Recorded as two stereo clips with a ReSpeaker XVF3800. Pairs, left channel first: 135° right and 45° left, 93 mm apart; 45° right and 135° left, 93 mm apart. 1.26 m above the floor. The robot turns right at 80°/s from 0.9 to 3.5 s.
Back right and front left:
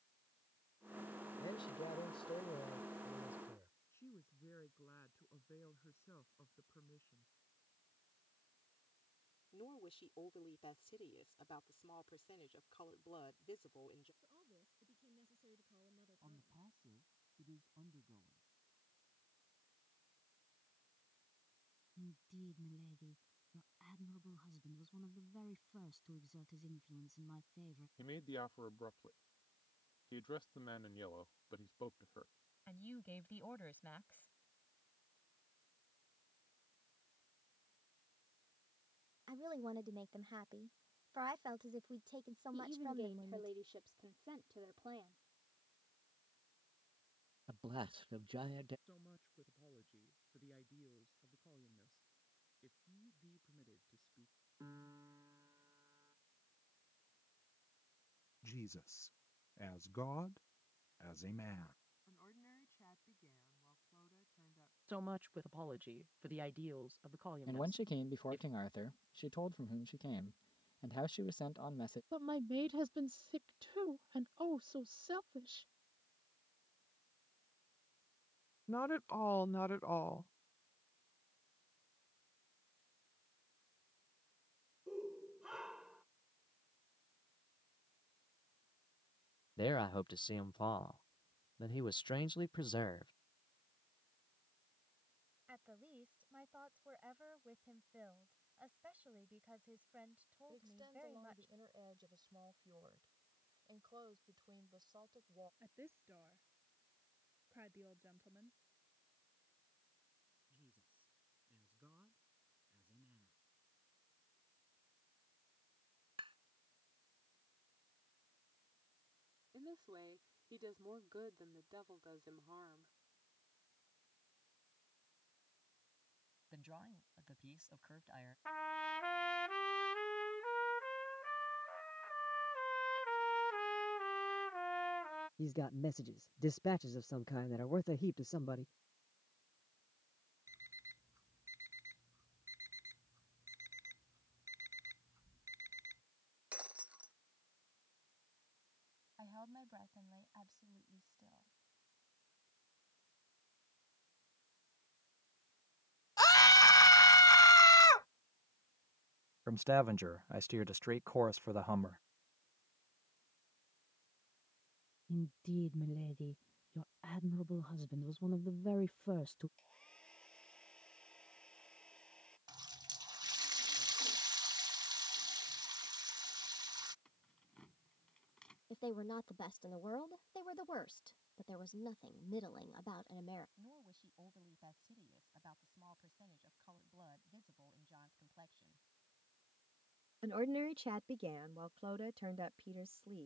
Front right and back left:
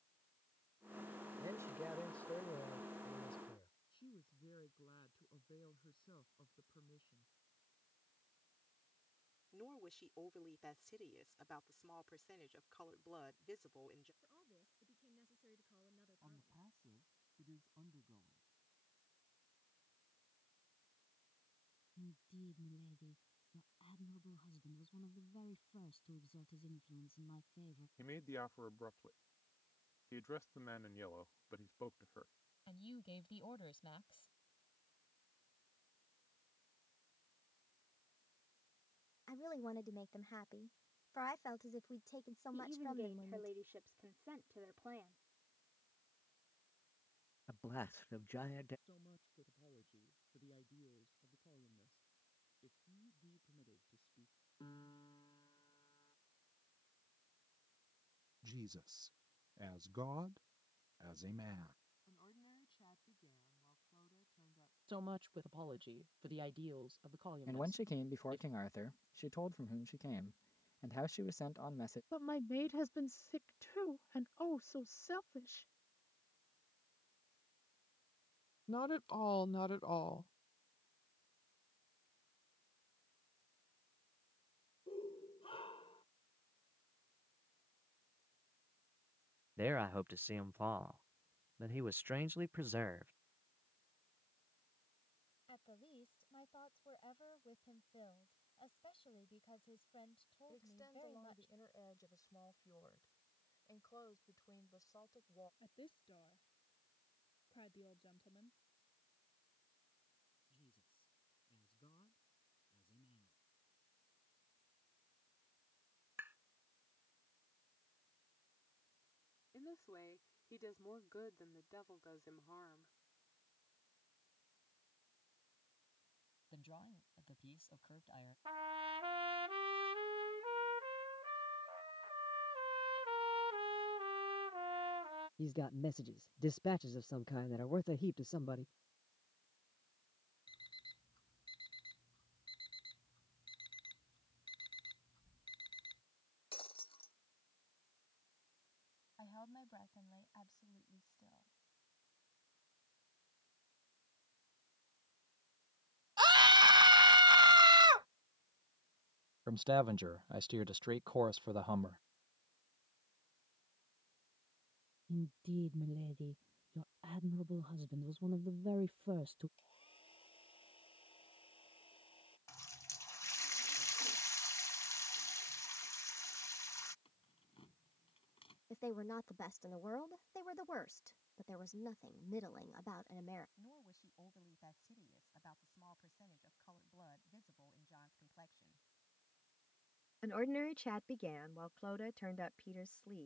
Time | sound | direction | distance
1.4 | a man speaking | straight behind | ?
3.9 | a woman speaking | 70° right | ?
9.5 | a woman speaking | 130° right | ?
14.2 | a woman speaking | 55° left | ?
16.2 | a man speaking | 75° left | ?
22.0 | a woman speaking | 45° right | ?
28.0 | a man speaking | 100° right | ?
32.7 | a woman speaking | 65° right | ?
39.3 | a woman speaking | 5° left | ?
42.5 | a woman speaking | 70° left | ?
47.5 | a man speaking | 20° left | ?
48.9 | a woman speaking | 50° right | ?
54.6 | a piano | 10° right | ?
58.4 | a man speaking | 170° left | ?
62.1 | a woman speaking | 70° right | ?
64.9 | a woman speaking | 115° left | ?
67.5 | a man speaking | 100° right | ?
72.1 | a woman speaking | 15° left | ?
78.7 | a woman speaking | 70° right | ?
84.9 | a shout | 40° right | ?
89.6 | a man speaking | 160° right | ?
95.5 | a woman speaking | 30° right | ?
100.5 | a woman speaking | 5° left | ?
105.6 | a woman speaking | 20° right | ?
110.5 | a man speaking | 30° right | ?
116.2 | tapping | 70° left | ?
119.5 | a woman speaking | 10° left | ?
126.5 | a man speaking | 35° right | ?
128.4 | a trumpet | 145° left | ?
135.4 | a man speaking | 85° right | ?
140.5 | an alarm clock | 15° right | ?
146.5 | breaking glass | 30° right | ?
149.2 | a woman speaking | straight ahead | ?
156.2 | a scream | 175° left | ?
159.5 | a man speaking | 105° left | ?
165.1 | a woman speaking | 145° left | ?
169.6 | a hair dryer | 55° right | ?
172.5 | a running tap | 10° left | ?
177.1 | keys jangling | 55° right | ?
178.7 | a woman speaking | 105° right | ?
183.6 | a woman speaking | 5° left | ?
190.2 | a woman speaking | 35° left | ?